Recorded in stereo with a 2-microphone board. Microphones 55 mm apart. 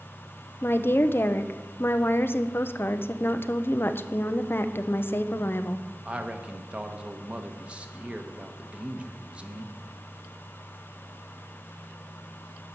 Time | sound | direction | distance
0.6 | a woman speaking | 45° left (ahead or behind) | 0.5 m
6.0 | a man speaking | 20° right (ahead or behind) | 1.0 m